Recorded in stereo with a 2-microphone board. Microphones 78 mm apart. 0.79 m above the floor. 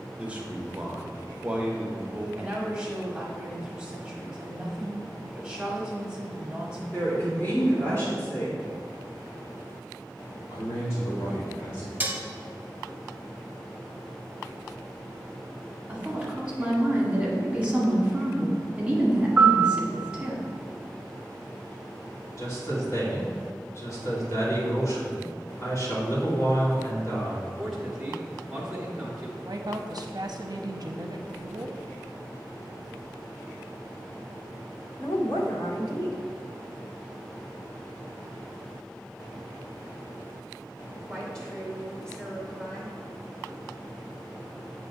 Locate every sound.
0.2 s a man speaking: 15° right (ahead or behind), 0.9 m
2.4 s a woman speaking: 15° right (ahead or behind), 1.3 m
6.9 s a woman speaking: 25° left (ahead or behind), 2.5 m
10.5 s a man speaking: 35° left (ahead or behind), 1.7 m
12.0 s dishes clattering: 25° right (ahead or behind), 0.6 m
15.9 s a woman speaking: 10° right (ahead or behind), 1.8 m
19.4 s a piano: 10° right (ahead or behind), 0.8 m
22.4 s a man speaking: 45° left (ahead or behind), 2.5 m
27.6 s a man speaking: 10° right (ahead or behind), 0.9 m
29.4 s a woman speaking: 60° right (ahead or behind), 0.7 m
35.0 s a woman speaking: 60° left (ahead or behind), 1.6 m
41.0 s a woman speaking: 10° left (ahead or behind), 2.5 m